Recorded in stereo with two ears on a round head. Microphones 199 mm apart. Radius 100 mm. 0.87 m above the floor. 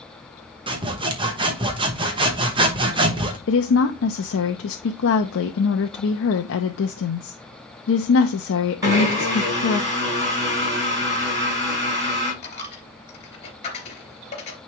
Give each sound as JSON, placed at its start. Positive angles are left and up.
{"t": 0.7, "sound": "sawing", "side_deg": -25, "distance_m": 1.0}
{"t": 3.5, "sound": "a woman speaking", "side_deg": 60, "distance_m": 0.6}
{"t": 8.8, "sound": "a blender", "side_deg": -15, "distance_m": 4.0}
{"t": 12.4, "sound": "a dropped coin", "side_deg": 30, "distance_m": 3.0}